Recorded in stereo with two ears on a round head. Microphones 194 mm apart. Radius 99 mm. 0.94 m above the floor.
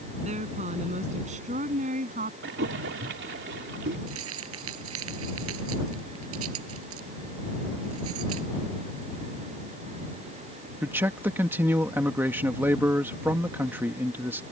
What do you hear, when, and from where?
0.2 s a woman speaking: 30° right (ahead or behind); by 2.3 s 35° right (ahead or behind)
2.4 s a splash: 60° right (ahead or behind)
4.1 s keys jangling: 65° right (ahead or behind)
10.8 s a man speaking: 10° right (ahead or behind)